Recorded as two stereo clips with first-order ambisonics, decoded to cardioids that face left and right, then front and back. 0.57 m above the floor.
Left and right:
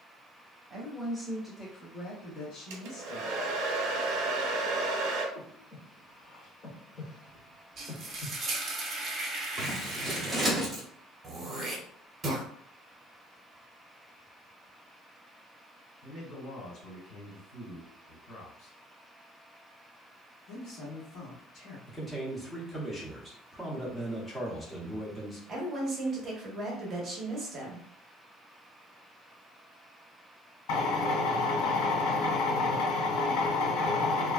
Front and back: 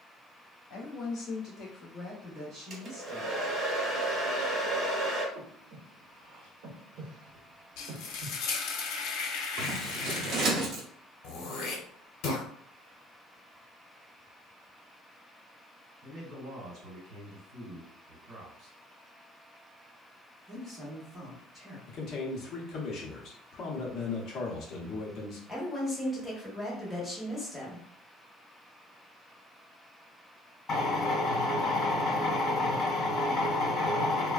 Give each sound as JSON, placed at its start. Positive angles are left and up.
{"t": 0.7, "sound": "a woman speaking", "azimuth_deg": -15, "distance_m": 1.2}
{"t": 2.7, "sound": "a hair dryer", "azimuth_deg": -110, "distance_m": 0.7}
{"t": 5.3, "sound": "breathing", "azimuth_deg": 155, "distance_m": 0.8}
{"t": 7.8, "sound": "frying", "azimuth_deg": -25, "distance_m": 0.6}
{"t": 9.6, "sound": "scissors", "azimuth_deg": -160, "distance_m": 0.9}
{"t": 11.2, "sound": "throat clearing", "azimuth_deg": -25, "distance_m": 1.0}
{"t": 16.0, "sound": "a man speaking", "azimuth_deg": 130, "distance_m": 1.7}
{"t": 20.5, "sound": "a man speaking", "azimuth_deg": 105, "distance_m": 1.2}
{"t": 21.9, "sound": "a man speaking", "azimuth_deg": 15, "distance_m": 0.8}
{"t": 25.5, "sound": "a woman speaking", "azimuth_deg": -75, "distance_m": 0.8}
{"t": 30.7, "sound": "a drill", "azimuth_deg": 65, "distance_m": 1.5}